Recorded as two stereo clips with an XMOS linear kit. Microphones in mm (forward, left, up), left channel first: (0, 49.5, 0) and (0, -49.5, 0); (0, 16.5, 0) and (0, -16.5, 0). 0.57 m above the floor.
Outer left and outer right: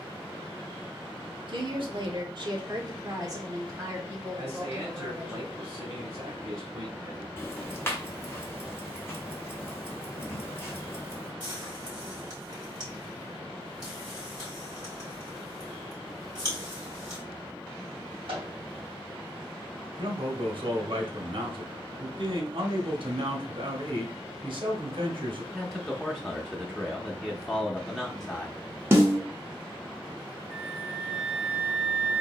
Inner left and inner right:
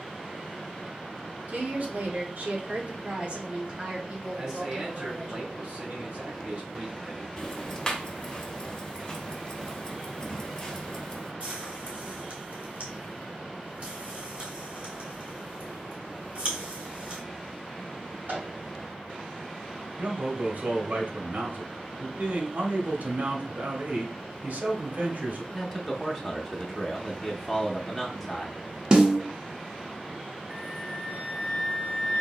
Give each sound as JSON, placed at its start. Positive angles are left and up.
{"t": 1.5, "sound": "a woman speaking", "side_deg": -55, "distance_m": 1.2}
{"t": 4.4, "sound": "a man speaking", "side_deg": -45, "distance_m": 1.8}
{"t": 7.4, "sound": "ticking", "side_deg": 25, "distance_m": 0.9}
{"t": 11.4, "sound": "frying", "side_deg": -45, "distance_m": 3.0}
{"t": 18.3, "sound": "a microwave", "side_deg": -65, "distance_m": 2.5}
{"t": 20.0, "sound": "a man speaking", "side_deg": -60, "distance_m": 1.1}
{"t": 25.5, "sound": "a man speaking", "side_deg": 5, "distance_m": 0.6}
{"t": 28.9, "sound": "a snare drum", "side_deg": -25, "distance_m": 0.8}
{"t": 30.5, "sound": "a flute", "side_deg": -80, "distance_m": 1.3}